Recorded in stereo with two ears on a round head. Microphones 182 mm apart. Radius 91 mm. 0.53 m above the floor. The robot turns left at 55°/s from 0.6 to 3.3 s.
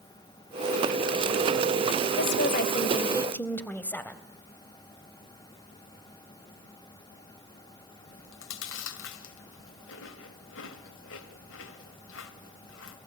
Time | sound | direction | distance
2.2 | a woman speaking | 70° left | 3 m
8.1 | chewing | 70° left (ahead or behind) | 2.5 m